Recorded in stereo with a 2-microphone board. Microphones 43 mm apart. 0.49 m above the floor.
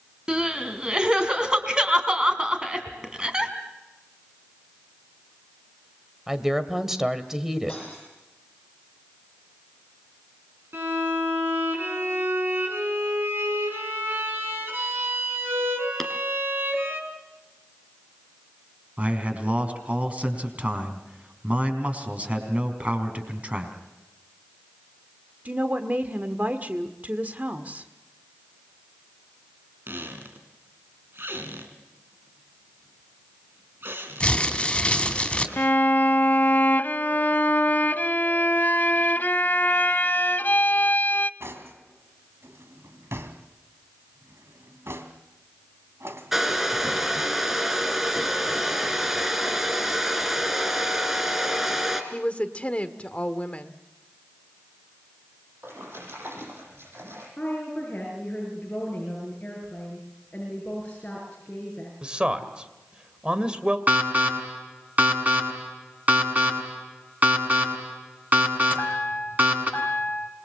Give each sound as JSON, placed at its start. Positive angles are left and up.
{"t": 0.3, "sound": "crying", "side_deg": -20, "distance_m": 2.5}
{"t": 6.3, "sound": "a woman speaking", "side_deg": -10, "distance_m": 1.8}
{"t": 7.7, "sound": "cutlery clinking", "side_deg": 20, "distance_m": 9.5}
{"t": 10.7, "sound": "a violin", "side_deg": -55, "distance_m": 6.0}
{"t": 16.0, "sound": "tapping", "side_deg": 10, "distance_m": 2.5}
{"t": 19.0, "sound": "a man speaking", "side_deg": -35, "distance_m": 4.5}
{"t": 25.4, "sound": "a woman speaking", "side_deg": -40, "distance_m": 1.6}
{"t": 29.9, "sound": "a squeak", "side_deg": -55, "distance_m": 3.5}
{"t": 34.2, "sound": "crumpling", "side_deg": 25, "distance_m": 3.0}
{"t": 35.6, "sound": "a violin", "side_deg": 45, "distance_m": 0.5}
{"t": 41.4, "sound": "cutlery clinking", "side_deg": -75, "distance_m": 2.0}
{"t": 46.3, "sound": "a hair dryer", "side_deg": -5, "distance_m": 2.5}
{"t": 52.1, "sound": "a woman speaking", "side_deg": 30, "distance_m": 1.5}
{"t": 55.6, "sound": "a splash", "side_deg": -60, "distance_m": 9.5}
{"t": 57.4, "sound": "a woman speaking", "side_deg": 25, "distance_m": 7.0}
{"t": 62.0, "sound": "a man speaking", "side_deg": -20, "distance_m": 2.5}
{"t": 63.9, "sound": "an alarm", "side_deg": -40, "distance_m": 7.0}
{"t": 68.7, "sound": "a chime", "side_deg": 50, "distance_m": 2.5}